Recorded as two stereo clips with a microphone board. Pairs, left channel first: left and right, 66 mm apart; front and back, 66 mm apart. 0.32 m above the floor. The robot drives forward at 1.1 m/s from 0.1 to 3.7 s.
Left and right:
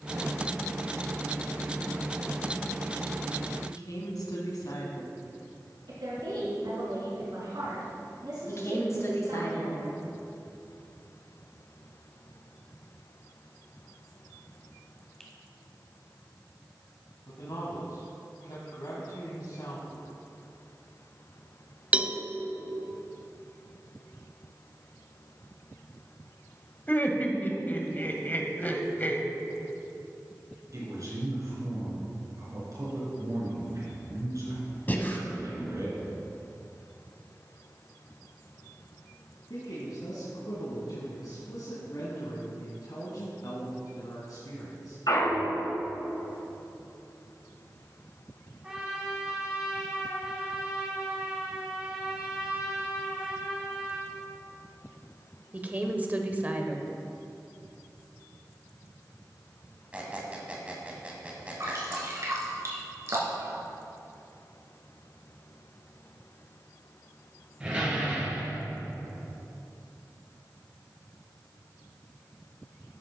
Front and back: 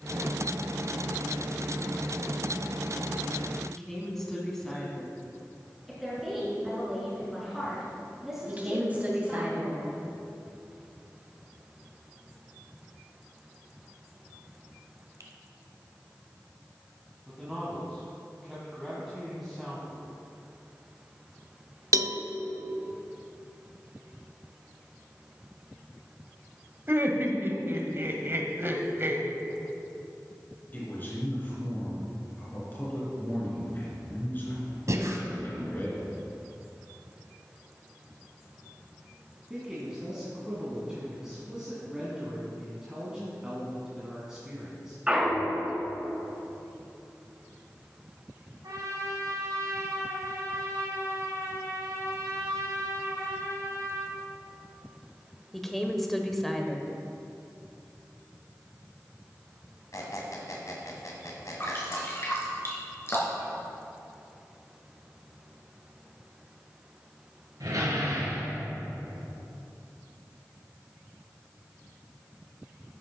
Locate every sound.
3.7 s a woman speaking: 80° left, 2.5 m
5.9 s a woman speaking: 95° right, 4 m
8.5 s a woman speaking: 115° left, 2.5 m
15.2 s a finger snap: 170° left, 1.6 m
17.3 s a man speaking: 90° left, 2 m
21.9 s a cowbell: 160° right, 0.5 m
26.9 s laughter: 140° left, 1.4 m
30.7 s a man speaking: 60° right, 4 m
34.9 s breathing: 150° left, 1.1 m
39.5 s a man speaking: 100° left, 2 m
45.1 s a clunk: 105° left, 4 m
48.6 s a trumpet: 170° right, 2.5 m
55.5 s a woman speaking: 85° right, 1.1 m
59.9 s a squeak: 20° right, 1.8 m
61.6 s dripping: 50° right, 3 m
67.6 s a door slam: 160° right, 3.5 m